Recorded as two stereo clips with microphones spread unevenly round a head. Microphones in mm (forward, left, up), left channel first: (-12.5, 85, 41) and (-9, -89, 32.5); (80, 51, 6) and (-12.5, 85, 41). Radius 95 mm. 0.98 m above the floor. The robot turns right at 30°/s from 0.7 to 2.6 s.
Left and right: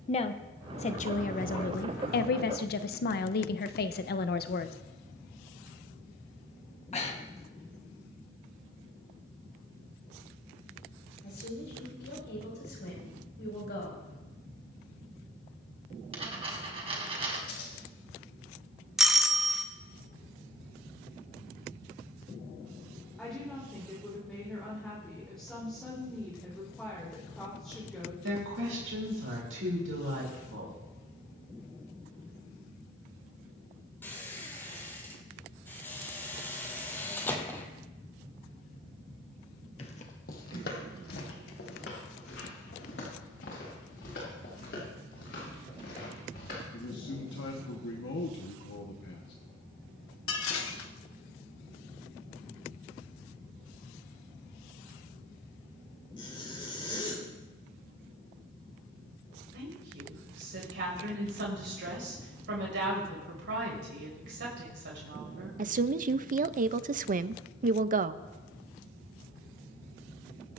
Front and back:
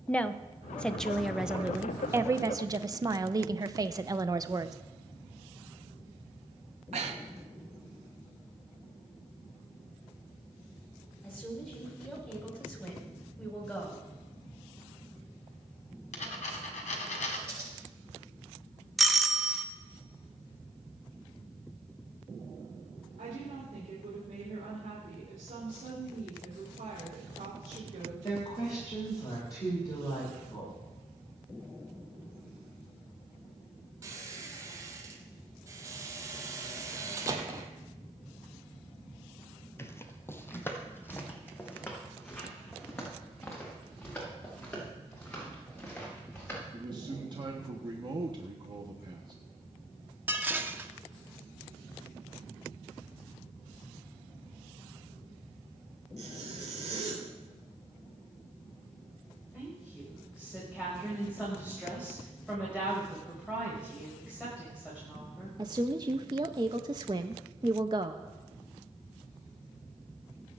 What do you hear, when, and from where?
0.1 s a woman speaking: 40° left, 0.7 m; by 4.7 s 95° left, 0.7 m
6.9 s breathing: 145° left, 1.2 m
11.2 s a woman speaking: 60° left, 5.5 m
16.1 s a dropped coin: 25° right, 3 m
17.5 s scissors: 100° left, 7.5 m
19.0 s a doorbell: 15° right, 0.9 m
23.2 s a woman speaking: straight behind, 3.5 m
28.2 s a woman speaking: 85° right, 3 m
34.0 s a squeak: 165° left, 1.3 m
39.8 s footsteps: 60° left, 1.1 m; by 46.6 s 55° left, 9.5 m
46.7 s a man speaking: 115° left, 1.2 m
50.3 s dishes clattering: 90° left, 1.3 m
56.2 s a zipper: 155° left, 4 m
59.5 s a woman speaking: 110° right, 5.5 m
65.6 s a woman speaking: 130° right, 0.5 m